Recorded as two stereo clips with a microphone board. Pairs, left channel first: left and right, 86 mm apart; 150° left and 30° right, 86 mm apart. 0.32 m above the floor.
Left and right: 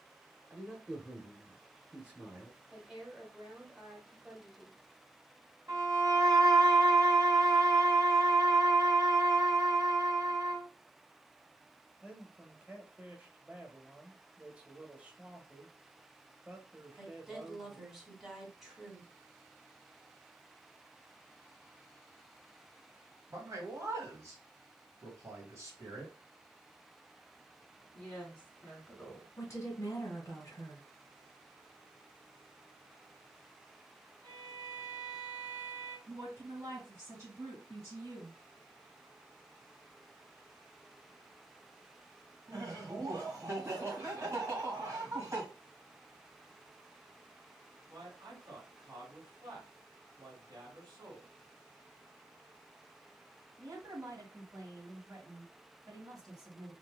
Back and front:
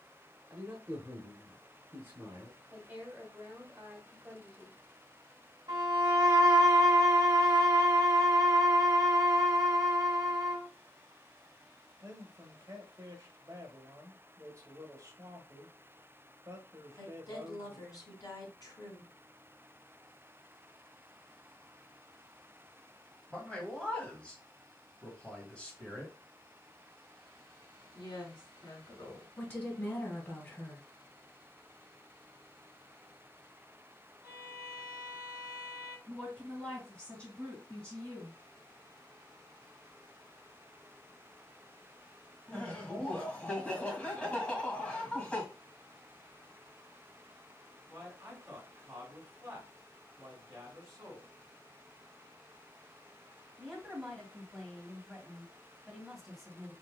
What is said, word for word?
I love your home, he smiled. An air of round-eyed profundity. Then from Catfish, Babylon, it's a little swampy, but there's dead, dead lovers who died true. But I was, replied the spirit. Yes, capital. What did it matter about her? What can the life of such a brute be to you? Why, I thought cod was flat, like dab or soul. The emperor might have complained and threatened, but he must have submitted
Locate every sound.
0.5 s a man speaking: 30° right, 0.9 m
2.7 s a woman speaking: 35° right, 1.3 m
5.7 s a violin: 55° right, 1.5 m
12.0 s a man speaking: 25° right, 1.1 m
17.0 s a woman speaking: straight behind, 1.9 m
23.3 s a man speaking: 135° right, 1.6 m
27.9 s a woman speaking: 170° left, 2.5 m
29.4 s a woman speaking: 110° left, 1.8 m
34.2 s a violin: 95° right, 2 m
36.1 s a woman speaking: 135° right, 2.0 m
42.5 s laughter: 135° right, 1.8 m
47.9 s a man speaking: 110° right, 1.9 m
53.6 s a woman speaking: 120° right, 2 m